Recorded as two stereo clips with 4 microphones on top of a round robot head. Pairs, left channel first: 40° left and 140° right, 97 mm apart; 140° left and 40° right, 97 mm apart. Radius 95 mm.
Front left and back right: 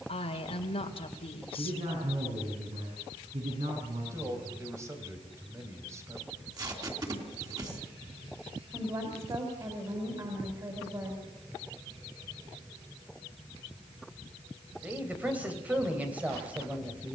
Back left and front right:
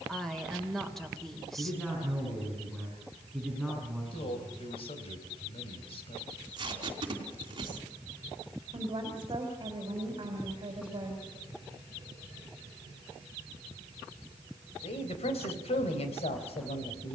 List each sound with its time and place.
0.1 s a woman speaking: 50° left, 2.5 m
1.6 s a man speaking: 130° right, 6.5 m
4.1 s a man speaking: 160° left, 4 m
6.3 s tape being pulled: 85° right, 3.5 m
8.7 s a woman speaking: 85° right, 4 m
14.8 s a man speaking: 145° left, 3.5 m